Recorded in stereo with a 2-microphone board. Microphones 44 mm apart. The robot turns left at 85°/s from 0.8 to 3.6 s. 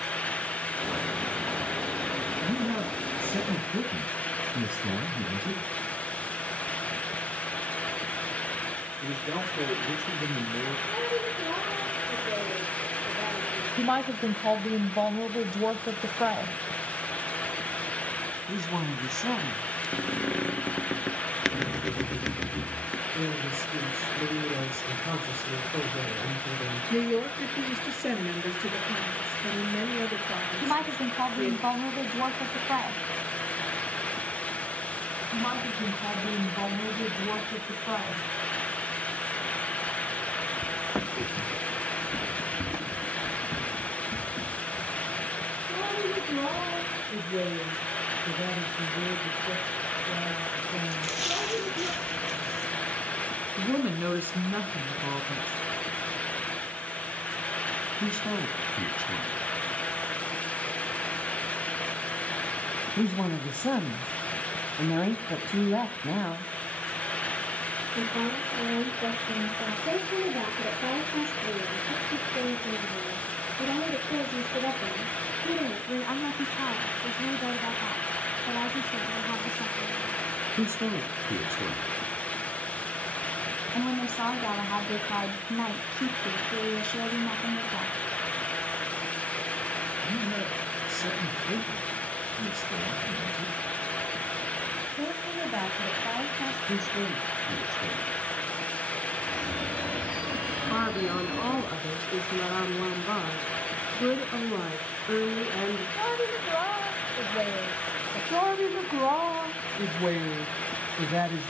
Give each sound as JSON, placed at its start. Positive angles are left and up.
{"t": 2.4, "sound": "a man speaking", "azimuth_deg": -50, "distance_m": 3.0}
{"t": 9.0, "sound": "a man speaking", "side_deg": -10, "distance_m": 5.5}
{"t": 10.9, "sound": "a woman speaking", "side_deg": -55, "distance_m": 5.5}
{"t": 13.8, "sound": "a woman speaking", "side_deg": 10, "distance_m": 0.9}
{"t": 18.5, "sound": "a woman speaking", "side_deg": 15, "distance_m": 1.9}
{"t": 19.8, "sound": "a squeak", "side_deg": 5, "distance_m": 0.9}
{"t": 23.1, "sound": "a woman speaking", "side_deg": -65, "distance_m": 5.0}
{"t": 26.9, "sound": "a woman speaking", "side_deg": -5, "distance_m": 4.0}
{"t": 30.6, "sound": "a woman speaking", "side_deg": -45, "distance_m": 1.8}
{"t": 35.3, "sound": "a woman speaking", "side_deg": 25, "distance_m": 3.0}
{"t": 40.6, "sound": "footsteps", "side_deg": 20, "distance_m": 0.9}
{"t": 45.7, "sound": "a woman speaking", "side_deg": -20, "distance_m": 3.0}
{"t": 50.9, "sound": "a splash", "side_deg": -10, "distance_m": 4.0}
{"t": 53.6, "sound": "a woman speaking", "side_deg": -45, "distance_m": 2.0}
{"t": 58.0, "sound": "a man speaking", "side_deg": 25, "distance_m": 1.4}
{"t": 63.0, "sound": "a woman speaking", "side_deg": 30, "distance_m": 1.1}
{"t": 68.0, "sound": "a woman speaking", "side_deg": -45, "distance_m": 6.0}
{"t": 69.8, "sound": "a woman speaking", "side_deg": -70, "distance_m": 4.0}
{"t": 75.9, "sound": "a woman speaking", "side_deg": 55, "distance_m": 2.0}
{"t": 80.6, "sound": "a man speaking", "side_deg": -55, "distance_m": 3.0}
{"t": 83.7, "sound": "a woman speaking", "side_deg": 25, "distance_m": 1.7}
{"t": 90.0, "sound": "a man speaking", "side_deg": 0, "distance_m": 4.5}
{"t": 95.0, "sound": "a woman speaking", "side_deg": -10, "distance_m": 1.9}
{"t": 96.7, "sound": "a man speaking", "side_deg": 0, "distance_m": 10.0}
{"t": 99.2, "sound": "a phone ringing", "side_deg": -25, "distance_m": 7.5}
{"t": 100.7, "sound": "a woman speaking", "side_deg": 25, "distance_m": 1.9}
{"t": 106.0, "sound": "a woman speaking", "side_deg": 20, "distance_m": 1.0}
{"t": 108.3, "sound": "a woman speaking", "side_deg": -40, "distance_m": 1.4}